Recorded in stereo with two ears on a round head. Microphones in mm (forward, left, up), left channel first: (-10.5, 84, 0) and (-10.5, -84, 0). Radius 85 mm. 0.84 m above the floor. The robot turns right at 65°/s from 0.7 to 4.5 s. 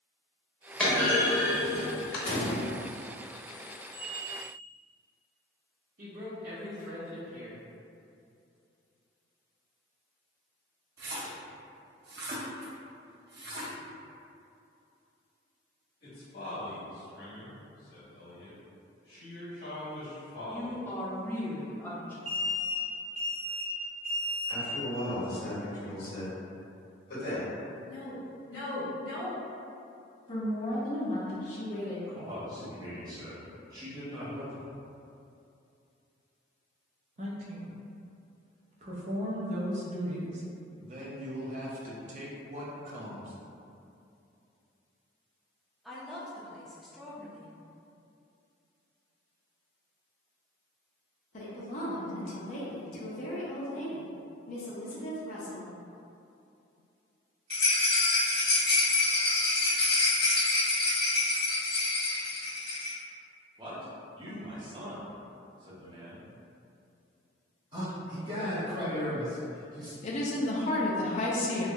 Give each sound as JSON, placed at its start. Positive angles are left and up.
{"t": 0.8, "sound": "a clunk", "side_deg": 5, "distance_m": 1.0}
{"t": 2.2, "sound": "a door slam", "side_deg": 45, "distance_m": 1.2}
{"t": 3.9, "sound": "a bell", "azimuth_deg": -15, "distance_m": 0.6}
{"t": 6.0, "sound": "a man speaking", "side_deg": -45, "distance_m": 1.1}
{"t": 11.0, "sound": "a splash", "side_deg": -55, "distance_m": 0.7}
{"t": 16.0, "sound": "a man speaking", "side_deg": 55, "distance_m": 1.6}
{"t": 20.5, "sound": "a woman speaking", "side_deg": 10, "distance_m": 0.7}
{"t": 22.2, "sound": "an alarm", "side_deg": -40, "distance_m": 1.8}
{"t": 24.5, "sound": "a man speaking", "side_deg": 55, "distance_m": 1.7}
{"t": 27.9, "sound": "a woman speaking", "side_deg": 65, "distance_m": 1.2}
{"t": 30.3, "sound": "a woman speaking", "side_deg": 35, "distance_m": 1.2}
{"t": 32.1, "sound": "a man speaking", "side_deg": -20, "distance_m": 0.7}
{"t": 37.2, "sound": "a woman speaking", "side_deg": -40, "distance_m": 0.6}
{"t": 40.8, "sound": "a man speaking", "side_deg": -40, "distance_m": 0.6}
{"t": 45.9, "sound": "a woman speaking", "side_deg": 0, "distance_m": 0.6}
{"t": 51.3, "sound": "a woman speaking", "side_deg": 40, "distance_m": 0.7}
{"t": 57.5, "sound": "a rattle", "side_deg": 55, "distance_m": 1.7}
{"t": 63.6, "sound": "a man speaking", "side_deg": -30, "distance_m": 0.9}
{"t": 67.7, "sound": "a man speaking", "side_deg": -25, "distance_m": 1.2}
{"t": 70.0, "sound": "a woman speaking", "side_deg": 35, "distance_m": 0.5}